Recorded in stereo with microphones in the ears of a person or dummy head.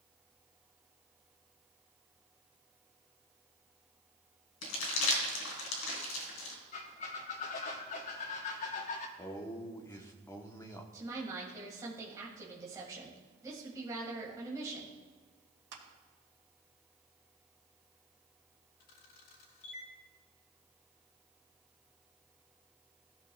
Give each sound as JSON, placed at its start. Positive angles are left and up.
{"t": 4.6, "sound": "crumpling", "side_deg": 90, "distance_m": 3.0}
{"t": 6.7, "sound": "a squeak", "side_deg": 45, "distance_m": 1.0}
{"t": 9.2, "sound": "a man speaking", "side_deg": 15, "distance_m": 1.0}
{"t": 10.9, "sound": "a woman speaking", "side_deg": -20, "distance_m": 1.9}
{"t": 15.7, "sound": "crushing", "side_deg": -80, "distance_m": 2.5}
{"t": 18.8, "sound": "a camera shutter", "side_deg": 55, "distance_m": 1.7}